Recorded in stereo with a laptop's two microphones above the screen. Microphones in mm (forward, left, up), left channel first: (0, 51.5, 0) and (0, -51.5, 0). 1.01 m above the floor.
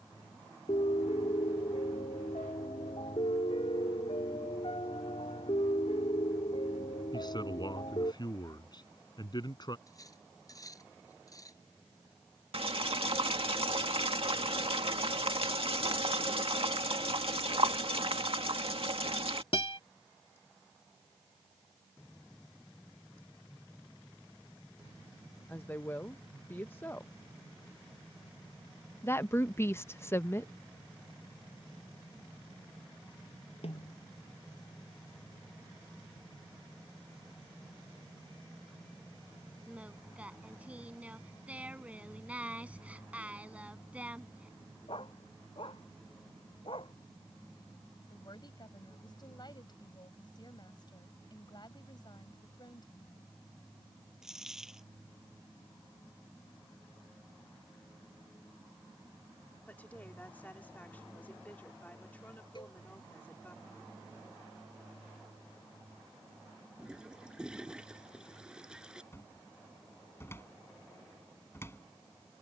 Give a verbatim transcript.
He said a lot in a few words, and didn't try. As they will, be it so. That brute beast, submit. Mocha and Tino, they're really nice. I love them. The worthy governor was delighted to behold his dear master, and gladly resigned the throne to him. But today that satisfaction was embittered by Matrona Filamenovna's advice.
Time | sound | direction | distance
0.7 | a piano | 85° left | ?
7.1 | a man speaking | 45° left (ahead or behind) | ?
9.9 | cutlery clinking | 35° left (ahead or behind) | ?
12.5 | boiling | 65° right (ahead or behind) | ?
19.5 | a guitar | 65° left (ahead or behind) | ?
25.5 | a woman speaking | 20° left (ahead or behind) | ?
29.0 | a woman speaking | 25° left (ahead or behind) | ?
33.6 | a snare drum | 75° left (ahead or behind) | ?
39.7 | singing | 15° right (ahead or behind) | ?
44.9 | a dog barking | 60° left (ahead or behind) | ?
48.1 | a woman speaking | 45° left (ahead or behind) | ?
54.2 | a dropped coin | 5° right (ahead or behind) | ?
59.7 | a woman speaking | 15° left (ahead or behind) | ?
62.5 | a cowbell | 45° left (ahead or behind) | ?
66.8 | a toilet flushing | 10° right (ahead or behind) | ?
69.1 | a cupboard door | 25° left (ahead or behind) | ?